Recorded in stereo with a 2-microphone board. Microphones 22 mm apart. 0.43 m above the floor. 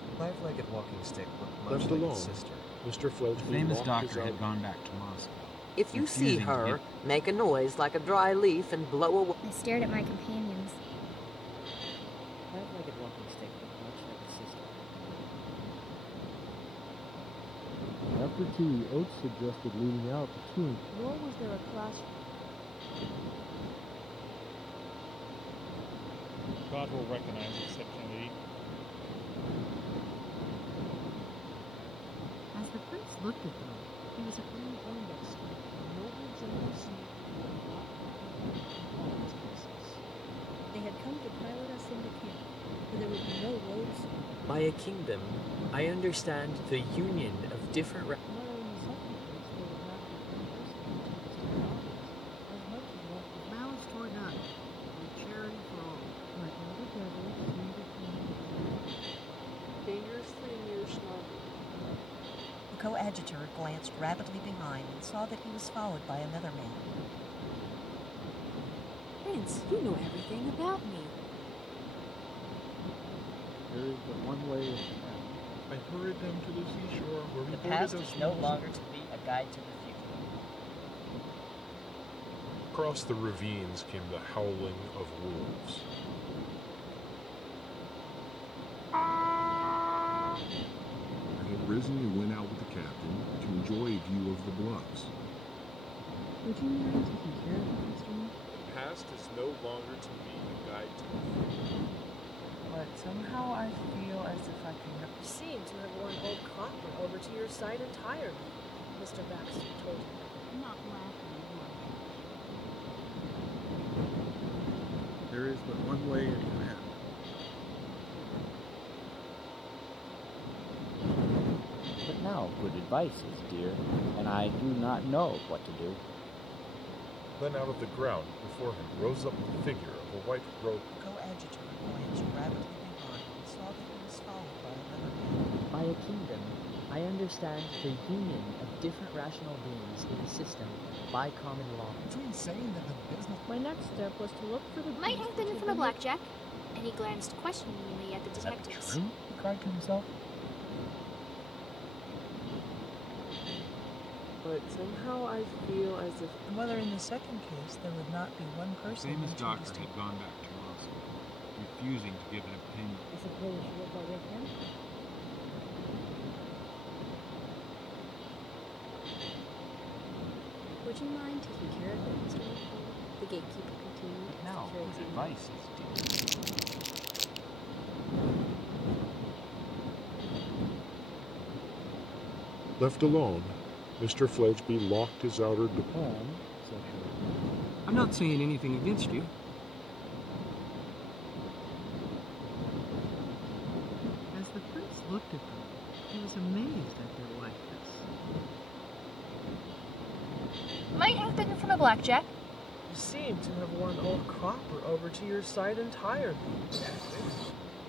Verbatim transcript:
Five-legged walking stick looked much like his sister. Mister Filch, the famous doctor had gone back to Moscow. If you see her, make a noise like a dry leaf and blow away. I stared at my companions. Five-legged walking stick looked much like his sister. After tea, Oates suggested leading out to Toon. Nor was there a clash. God will recognize exceptionally. As the prince looked at them, he was a green index, noble generosity, They had come to pilot us into camp, where there would be no roads. By a kingdom, I understand the union of different. Ra- Malice toward none, and charity for all. Dangerously near Schnabel. The coadjutor glanced rapidly behind and saw that he was followed by another man. Prince, you know everything about me. There is but one way of the path. I hurried them to the seashore where we boarded us. The past is no longer to be a guide to the future. Across the ravines came the howling of wolves. I had risen and went out with the captain to enjoy a view of the bluffs. Would you mind taking care of the instrument? The past is no longer to be a guide to the future. But somehow I feel as if I can... You seem to have won old Copper over to your side entirely, Mister Baxter told him. I'm not laughing anymore. There is but one way it can happen. But now, good advice is dear, and I do not know what to do. Then out of the ground before him rose up the figure of a white robe. Coadjutor glanced rapidly behind and saw that he was followed by another man. By a kingdom, I understand the union of different rational beings in a system by common law. Between saying that the business... My next step was to look for the... Might have been from a blackjack. And he glanced questioningly at the detectives. Is that true? He cried to himself. But somehow I feel as if... Whether in the second case there would not be one person... The famous doctor had gone back to Moscow, refusing to give an opinion. I suppose you will go with him? Would you mind taking care of it, Mister McCoy? The gatekeeper continued. Now, good advice is due. Left alone, Mister Fledgeby locked his outer door. I'm not saying anything against you. As the prince looked at them, he was amazed at their likeness. Might have been from a blackjack. You seem to have won old Cropper over to your side entirely.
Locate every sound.
0.2 s a man speaking: 25° left (ahead or behind)
1.7 s a man speaking: 30° right (ahead or behind)
3.4 s a man speaking: 70° left (ahead or behind)
5.8 s a woman speaking: 30° left (ahead or behind)
9.4 s a woman speaking: 10° right (ahead or behind)
12.5 s a man speaking: 75° right (ahead or behind)
18.1 s a man speaking: 75° left (ahead or behind)
20.9 s a woman speaking: 75° right (ahead or behind)
26.7 s a man speaking: centre (ahead or behind)
32.5 s a woman speaking: 70° right (ahead or behind)
34.5 s a woman speaking: 40° right (ahead or behind)
40.7 s a woman speaking: 10° right (ahead or behind)
44.5 s a man speaking: 10° left (ahead or behind)
48.3 s a woman speaking: 60° right (ahead or behind)
53.3 s a man speaking: 75° left (ahead or behind)
56.3 s a woman speaking: 85° left
59.9 s a woman speaking: 25° right (ahead or behind)
62.7 s a woman speaking: 30° left (ahead or behind)
69.2 s a woman speaking: 5° left (ahead or behind)
73.7 s a man speaking: 55° right (ahead or behind)
75.7 s a man speaking: 50° left (ahead or behind)
77.5 s a man speaking: 40° left (ahead or behind)
82.7 s a man speaking: 15° right (ahead or behind)
88.9 s a trumpet: 35° right (ahead or behind)
91.4 s a man speaking: 35° left (ahead or behind)
96.5 s a woman speaking: 25° left (ahead or behind)
98.5 s a man speaking: 5° right (ahead or behind)
102.7 s a woman speaking: 35° right (ahead or behind)
105.2 s a woman speaking: 10° left (ahead or behind)
110.5 s a woman speaking: 75° left (ahead or behind)
115.3 s a man speaking: 25° right (ahead or behind)
122.1 s a man speaking: 85° left
127.4 s a man speaking: 20° right (ahead or behind)
130.9 s a woman speaking: 25° left (ahead or behind)
135.7 s a man speaking: 50° right (ahead or behind)
142.0 s a man speaking: 35° left (ahead or behind)
143.5 s a woman speaking: 20° right (ahead or behind)
145.0 s a woman speaking: 5° left (ahead or behind)
148.3 s a man speaking: 50° left (ahead or behind)
154.4 s a woman speaking: 20° left (ahead or behind)
156.5 s a woman speaking: 15° left (ahead or behind)
158.9 s a man speaking: 75° right (ahead or behind)
163.1 s a woman speaking: 10° right (ahead or behind)
170.8 s a woman speaking: 15° left (ahead or behind)
174.3 s a man speaking: 45° left (ahead or behind)
175.9 s crumpling: 5° left (ahead or behind)
182.8 s a man speaking: 25° right (ahead or behind)
185.9 s a man speaking: 70° left (ahead or behind)
187.9 s a man speaking: 35° left (ahead or behind)
194.3 s a woman speaking: 70° left (ahead or behind)
200.9 s a woman speaking: 35° right (ahead or behind)
202.9 s a woman speaking: 45° left (ahead or behind)
206.7 s a bird: 30° left (ahead or behind)